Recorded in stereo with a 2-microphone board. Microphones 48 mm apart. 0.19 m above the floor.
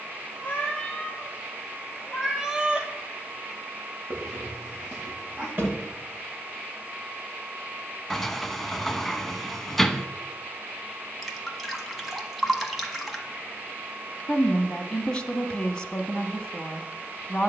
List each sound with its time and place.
0.4 s a cat meowing: 30° left (ahead or behind), 1.9 m; by 2.9 s 20° right (ahead or behind), 1.8 m
4.1 s a hiss: 30° right (ahead or behind), 6.5 m
5.6 s a thud: 40° right (ahead or behind), 7 m
8.1 s a sliding door: 5° left (ahead or behind), 0.7 m
11.2 s dripping: centre (ahead or behind), 1.5 m
14.3 s a woman speaking: 15° left (ahead or behind), 1.2 m